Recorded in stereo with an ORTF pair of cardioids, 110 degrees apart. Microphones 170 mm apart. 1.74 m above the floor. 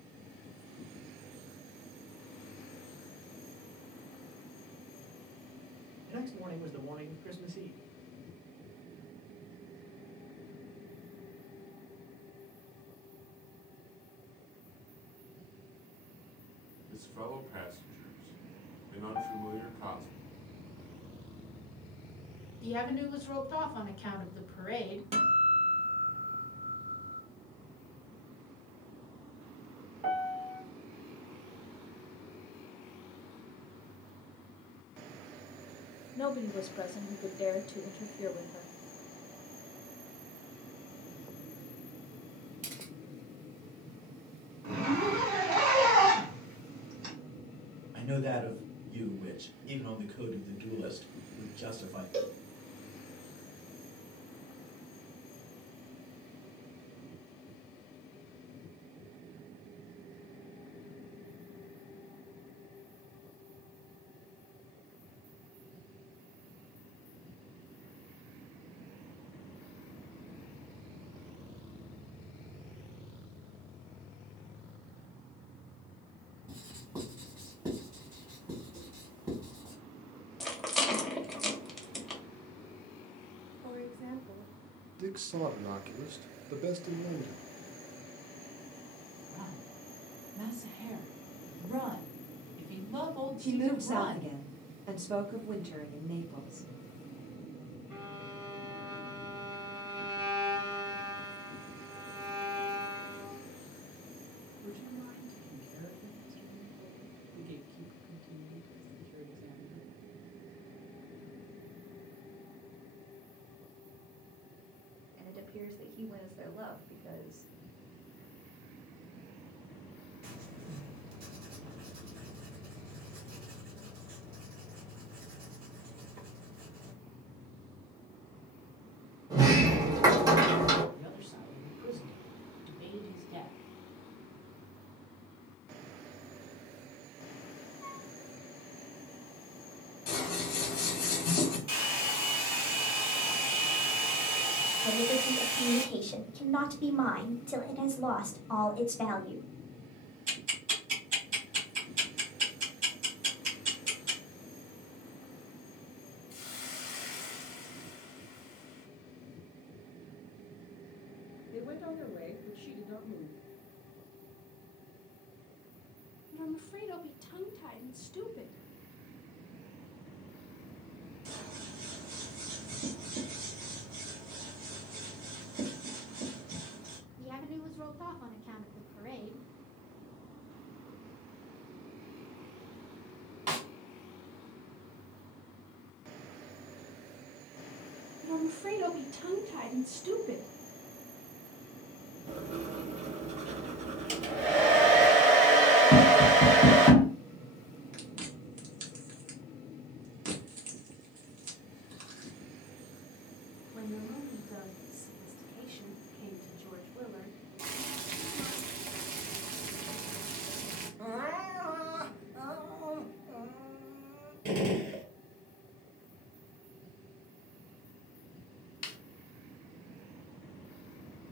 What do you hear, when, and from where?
6.1 s a man speaking: 65° right, 1.1 m
16.9 s a man speaking: 25° right, 1.7 m
19.1 s a piano: 40° left, 1.0 m
22.6 s a woman speaking: 70° left, 1.1 m
25.1 s a guitar: 35° right, 0.9 m
30.0 s a piano: 40° right, 1.3 m
36.1 s a woman speaking: 30° left, 0.6 m
42.6 s a camera shutter: 50° right, 0.9 m
44.6 s a zipper: 60° right, 1.4 m
47.9 s a man speaking: 65° right, 1.5 m
52.1 s a cowbell: 60° right, 1.2 m
76.5 s writing: 20° right, 1.7 m
80.4 s a rattle: straight ahead, 0.7 m
83.6 s a woman speaking: 65° right, 0.9 m
85.0 s a man speaking: 50° right, 0.5 m
89.3 s a woman speaking: 20° right, 1.6 m
93.4 s a woman speaking: 45° right, 0.8 m
97.9 s a violin: 15° right, 1.5 m
104.6 s a woman speaking: 55° right, 0.9 m
115.2 s a woman speaking: 65° right, 1.0 m
120.2 s writing: 60° right, 1.1 m
129.3 s a sliding door: 20° right, 0.8 m
130.9 s a man speaking: 25° right, 1.6 m
137.8 s a flute: 15° left, 0.6 m
140.1 s scissors: 70° left, 0.9 m
141.7 s a hair dryer: 30° right, 1.6 m
144.8 s a woman speaking: 5° left, 1.0 m
150.3 s ticking: 50° right, 1.4 m
156.3 s a hiss: 70° left, 1.1 m
161.5 s a woman speaking: 70° left, 0.6 m
166.3 s a woman speaking: 25° left, 0.6 m
171.2 s scissors: 60° right, 1.1 m
177.2 s a woman speaking: 5° right, 0.6 m
183.5 s a snare drum: 45° right, 1.1 m
188.2 s a woman speaking: 40° right, 0.6 m
192.3 s writing: 40° right, 0.5 m
194.1 s a hair dryer: 45° right, 1.4 m
195.9 s tapping: 10° left, 0.9 m
197.9 s chewing: 50° right, 1.1 m
203.7 s a woman speaking: 25° right, 1.6 m
207.6 s boiling: 60° right, 0.7 m
211.0 s crying: 15° right, 0.5 m
214.4 s a gunshot: 70° right, 1.5 m
218.8 s a snare drum: 60° left, 0.6 m